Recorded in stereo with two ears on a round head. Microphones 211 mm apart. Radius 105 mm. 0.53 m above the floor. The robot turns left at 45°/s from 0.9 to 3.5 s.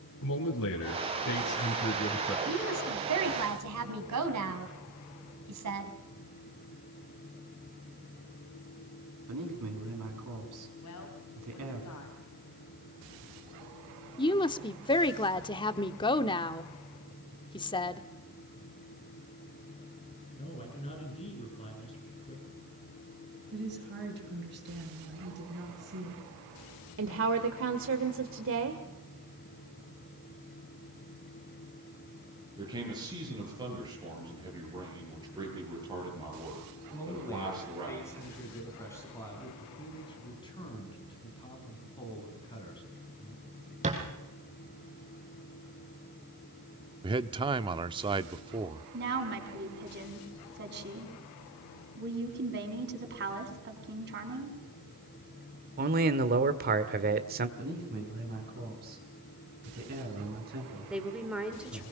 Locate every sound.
0.2 s a man speaking: 65° left, 4 m; by 2.4 s straight ahead, 4 m
2.5 s a woman speaking: 45° right (ahead or behind), 4 m; by 5.9 s 80° right, 4 m
9.3 s a man speaking: 75° right (ahead or behind), 6 m
10.8 s a woman speaking: 75° left (ahead or behind), 4 m
14.2 s a woman speaking: 20° left (ahead or behind), 1.1 m
20.4 s a man speaking: 25° left (ahead or behind), 6 m
23.5 s a woman speaking: 50° right (ahead or behind), 9 m
27.0 s a woman speaking: 60° right (ahead or behind), 1.7 m
32.6 s a man speaking: 20° right (ahead or behind), 10 m
36.9 s a man speaking: 10° left (ahead or behind), 4.5 m
39.6 s a man speaking: 20° left (ahead or behind), 5.5 m
43.8 s a thud: 30° right (ahead or behind), 4.5 m
47.0 s a man speaking: 20° right (ahead or behind), 0.8 m
48.9 s a woman speaking: 45° right (ahead or behind), 5 m
55.8 s a man speaking: 40° right (ahead or behind), 1.6 m
57.6 s a man speaking: 40° right (ahead or behind), 7.5 m
60.9 s a woman speaking: 5° right (ahead or behind), 2 m